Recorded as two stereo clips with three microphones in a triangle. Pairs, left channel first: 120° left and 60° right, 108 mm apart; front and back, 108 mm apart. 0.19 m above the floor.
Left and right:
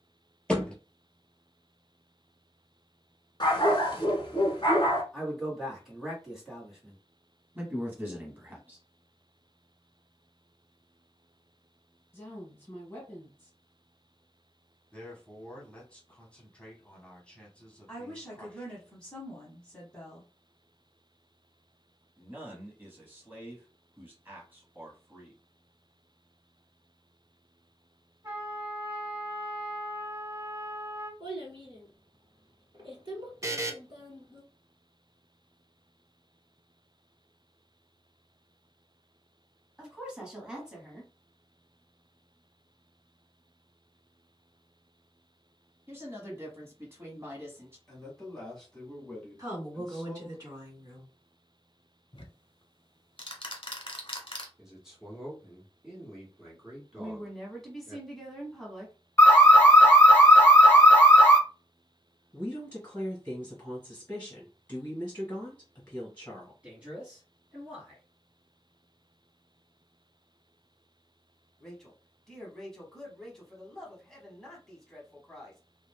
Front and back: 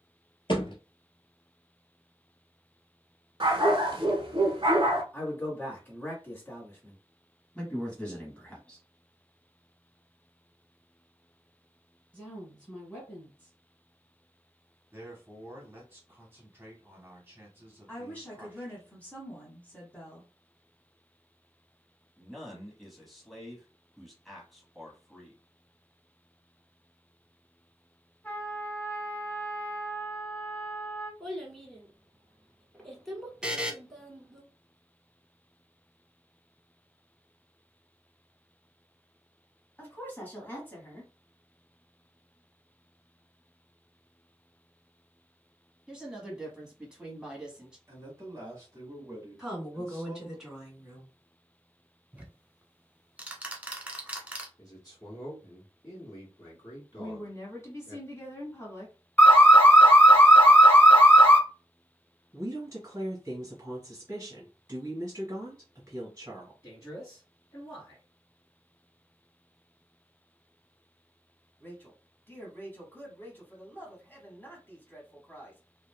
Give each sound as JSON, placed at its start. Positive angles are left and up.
{"t": 0.5, "sound": "a thud", "azimuth_deg": 40, "distance_m": 1.2}
{"t": 3.4, "sound": "a dog barking", "azimuth_deg": 155, "distance_m": 0.7}
{"t": 5.1, "sound": "a man speaking", "azimuth_deg": 20, "distance_m": 1.7}
{"t": 7.5, "sound": "a man speaking", "azimuth_deg": -55, "distance_m": 1.0}
{"t": 12.1, "sound": "a woman speaking", "azimuth_deg": 70, "distance_m": 1.3}
{"t": 14.9, "sound": "a man speaking", "azimuth_deg": 175, "distance_m": 1.0}
{"t": 17.9, "sound": "a woman speaking", "azimuth_deg": 55, "distance_m": 1.0}
{"t": 22.2, "sound": "a man speaking", "azimuth_deg": -90, "distance_m": 1.0}
{"t": 28.2, "sound": "a trumpet", "azimuth_deg": -55, "distance_m": 1.5}
{"t": 31.2, "sound": "a child speaking", "azimuth_deg": -90, "distance_m": 1.1}
{"t": 33.4, "sound": "a buzzer", "azimuth_deg": -105, "distance_m": 0.5}
{"t": 39.8, "sound": "a woman speaking", "azimuth_deg": 5, "distance_m": 1.3}
{"t": 45.9, "sound": "a woman speaking", "azimuth_deg": -105, "distance_m": 1.1}
{"t": 47.9, "sound": "a man speaking", "azimuth_deg": -160, "distance_m": 1.6}
{"t": 49.4, "sound": "a woman speaking", "azimuth_deg": -100, "distance_m": 2.0}
{"t": 52.1, "sound": "ticking", "azimuth_deg": 105, "distance_m": 0.8}
{"t": 54.6, "sound": "a man speaking", "azimuth_deg": 25, "distance_m": 1.8}
{"t": 57.0, "sound": "a woman speaking", "azimuth_deg": 30, "distance_m": 1.2}
{"t": 59.2, "sound": "an alarm", "azimuth_deg": 60, "distance_m": 2.5}
{"t": 62.3, "sound": "a woman speaking", "azimuth_deg": 165, "distance_m": 1.4}
{"t": 66.6, "sound": "a man speaking", "azimuth_deg": 5, "distance_m": 1.6}
{"t": 71.6, "sound": "a man speaking", "azimuth_deg": 40, "distance_m": 1.1}